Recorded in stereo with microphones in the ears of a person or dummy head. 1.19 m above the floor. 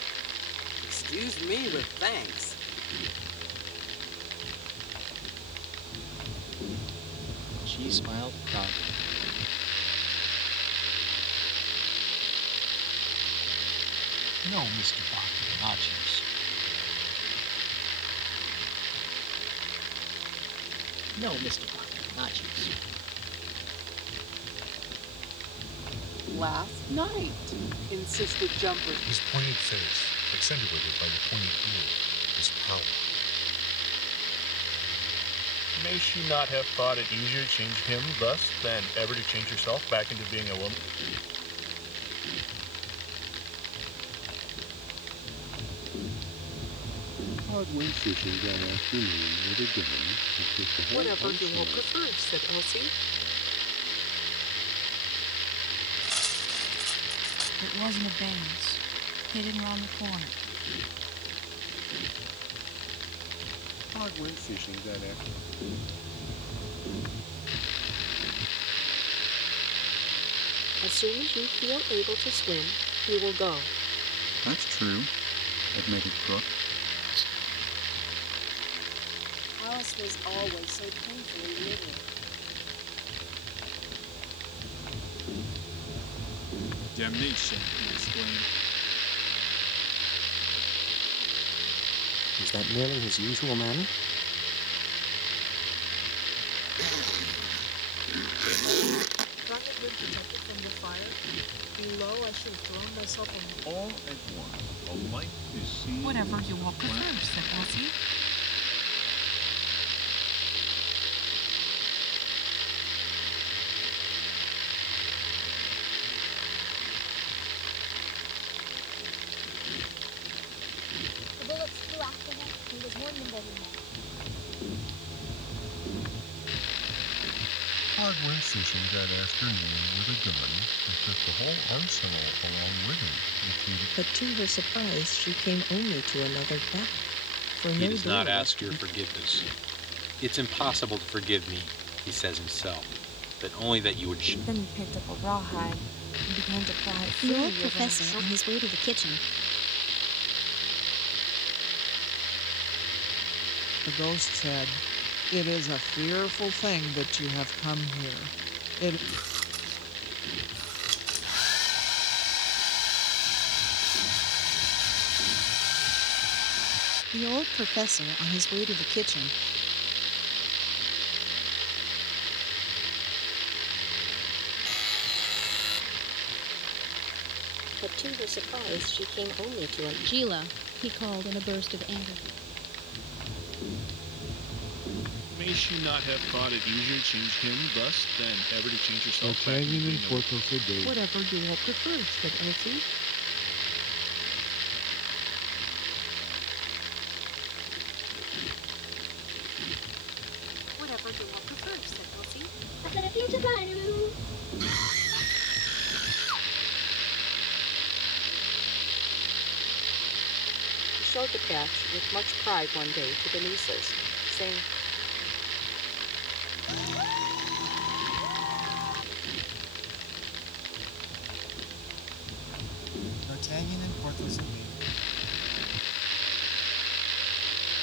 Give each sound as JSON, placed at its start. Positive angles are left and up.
{"t": 0.8, "sound": "a woman speaking", "side_deg": 55}
{"t": 7.7, "sound": "a man speaking", "side_deg": -35}
{"t": 14.4, "sound": "a man speaking", "side_deg": -30}
{"t": 21.2, "sound": "a man speaking", "side_deg": -40}
{"t": 26.3, "sound": "a woman speaking", "side_deg": -25}
{"t": 29.1, "sound": "a man speaking", "side_deg": 60}
{"t": 35.8, "sound": "a man speaking", "side_deg": 15}
{"t": 47.5, "sound": "a man speaking", "side_deg": -50}
{"t": 50.9, "sound": "a woman speaking", "side_deg": 70}
{"t": 56.0, "sound": "cutlery clinking", "side_deg": 0}
{"t": 57.6, "sound": "a woman speaking", "side_deg": -45}
{"t": 63.9, "sound": "a man speaking", "side_deg": 50}
{"t": 70.8, "sound": "a woman speaking", "side_deg": -30}
{"t": 74.4, "sound": "a man speaking", "side_deg": -80}
{"t": 77.1, "sound": "whispering", "side_deg": -25}
{"t": 79.6, "sound": "a woman speaking", "side_deg": 35}
{"t": 87.0, "sound": "a man speaking", "side_deg": 65}
{"t": 92.4, "sound": "a man speaking", "side_deg": 20}
{"t": 96.8, "sound": "a zipper", "side_deg": -65}
{"t": 99.5, "sound": "a woman speaking", "side_deg": 70}
{"t": 103.7, "sound": "a man speaking", "side_deg": 5}
{"t": 106.0, "sound": "a woman speaking", "side_deg": -65}
{"t": 121.4, "sound": "a woman speaking", "side_deg": 25}
{"t": 128.0, "sound": "a man speaking", "side_deg": 70}
{"t": 134.0, "sound": "a woman speaking", "side_deg": 45}
{"t": 137.8, "sound": "a man speaking", "side_deg": -5}
{"t": 144.5, "sound": "a woman speaking", "side_deg": 15}
{"t": 147.2, "sound": "a woman speaking", "side_deg": -25}
{"t": 153.8, "sound": "a woman speaking", "side_deg": 35}
{"t": 159.1, "sound": "scissors", "side_deg": -85}
{"t": 160.9, "sound": "a hair dryer", "side_deg": 85}
{"t": 167.1, "sound": "a woman speaking", "side_deg": -15}
{"t": 174.7, "sound": "a buzzer", "side_deg": 5}
{"t": 177.8, "sound": "a woman speaking", "side_deg": -25}
{"t": 180.1, "sound": "a woman speaking", "side_deg": -30}
{"t": 185.3, "sound": "a man speaking", "side_deg": -65}
{"t": 189.2, "sound": "a man speaking", "side_deg": 15}
{"t": 190.8, "sound": "a woman speaking", "side_deg": -50}
{"t": 200.8, "sound": "a woman speaking", "side_deg": 85}
{"t": 202.8, "sound": "singing", "side_deg": 45}
{"t": 204.6, "sound": "a scream", "side_deg": -80}
{"t": 211.0, "sound": "a woman speaking", "side_deg": 15}
{"t": 216.7, "sound": "a clap", "side_deg": 60}
{"t": 223.3, "sound": "a man speaking", "side_deg": 75}